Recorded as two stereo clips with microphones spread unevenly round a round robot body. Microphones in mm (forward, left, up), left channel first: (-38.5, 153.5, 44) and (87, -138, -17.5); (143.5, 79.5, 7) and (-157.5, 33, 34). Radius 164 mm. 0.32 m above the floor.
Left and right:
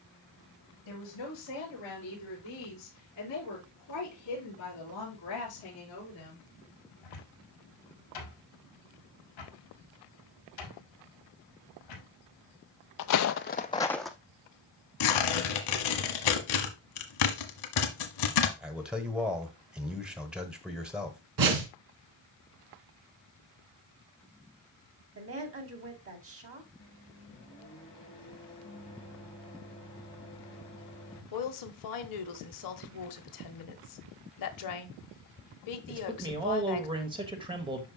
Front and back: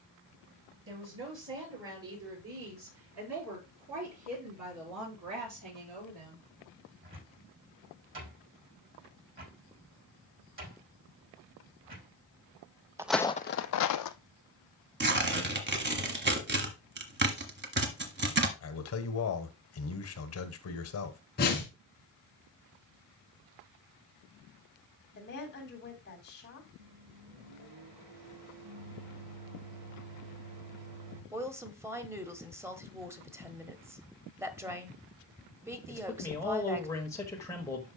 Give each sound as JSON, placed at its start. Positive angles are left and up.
{"t": 0.9, "sound": "a woman speaking", "azimuth_deg": 140, "distance_m": 6.0}
{"t": 7.0, "sound": "a cupboard door", "azimuth_deg": 140, "distance_m": 6.5}
{"t": 13.0, "sound": "footsteps", "azimuth_deg": 110, "distance_m": 0.5}
{"t": 15.0, "sound": "tearing paper", "azimuth_deg": 130, "distance_m": 1.5}
{"t": 18.6, "sound": "a man speaking", "azimuth_deg": 10, "distance_m": 1.3}
{"t": 21.4, "sound": "a whoosh", "azimuth_deg": -50, "distance_m": 1.8}
{"t": 25.1, "sound": "a woman speaking", "azimuth_deg": -40, "distance_m": 2.5}
{"t": 26.8, "sound": "a microwave", "azimuth_deg": -170, "distance_m": 3.5}
{"t": 31.3, "sound": "a woman speaking", "azimuth_deg": 105, "distance_m": 1.3}
{"t": 35.9, "sound": "a man speaking", "azimuth_deg": -50, "distance_m": 1.4}